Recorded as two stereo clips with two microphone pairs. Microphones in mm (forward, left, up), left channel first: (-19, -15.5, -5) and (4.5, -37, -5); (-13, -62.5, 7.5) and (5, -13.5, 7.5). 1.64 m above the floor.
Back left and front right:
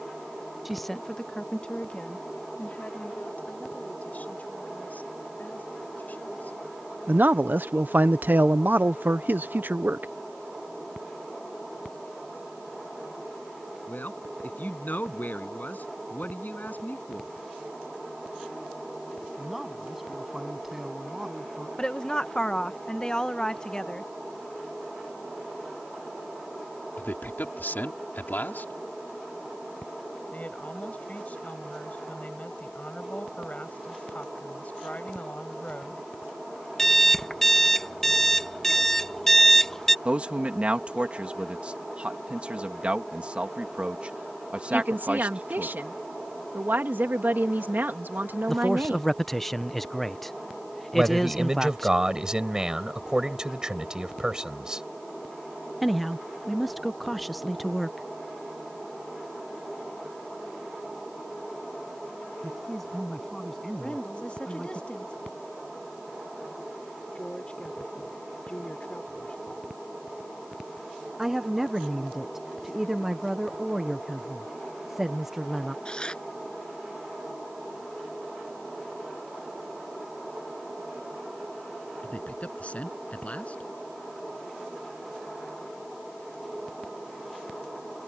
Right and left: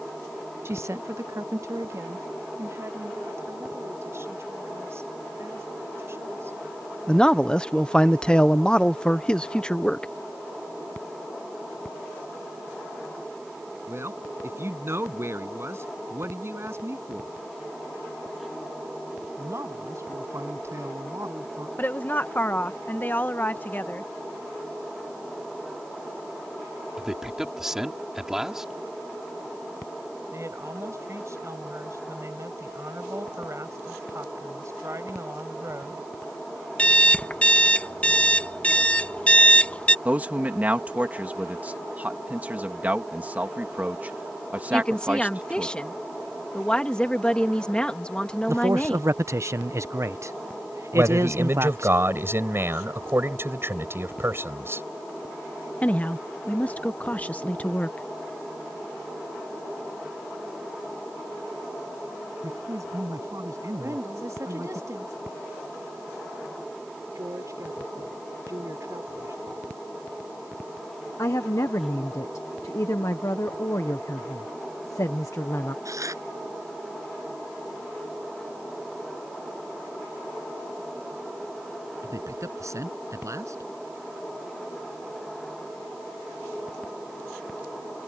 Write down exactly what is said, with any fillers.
She sent for the carpenter again, and had him build another addition to release as The novelist will find the tale a model for his future work. Well, if you know where he was, what did you ask me for? The novelist will find the tale a model for... But it was not far off, and they all arrived together. Have they picked up the scent at last? They had almost reached Elmhurst when they met the Honorable Erastus Hopkins driving along the road. Those whom it now tortures with its hot pincers of doubt and self-reproach are sacrificed. You can see I'm fishing, but why does everybody in these mountains want to know my name? The force of repetition is great. Whether the image of God is in man according to the Trinity of persons. Anyhow, we must go cautiously to work. Rendell's is such a distance. George Gatherford, Junior Travelers Club. I have never named it to either my brother or your cousin, said Mister Lennox. Have they picked up the scent at last?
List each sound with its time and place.
0.7 s a woman speaking: 40° left; by 6.6 s 110° left
7.1 s a man speaking: 40° right
13.9 s a man speaking: 110° left
19.4 s a man speaking: 40° left
21.8 s a woman speaking: 155° right
27.0 s a man speaking: 150° left
30.3 s a woman speaking: 100° left
36.8 s an alarm clock: 150° right
40.0 s a man speaking: 10° left
44.7 s a woman speaking: 40° right
48.5 s a man speaking: 55° left
50.9 s a man speaking: 30° left
55.8 s a woman speaking: 130° right
62.4 s a man speaking: 55° left
63.8 s a woman speaking: 85° left
67.2 s a woman speaking: 80° left
71.2 s a woman speaking: 120° right
75.8 s tearing paper: 75° left
82.0 s a man speaking: 90° left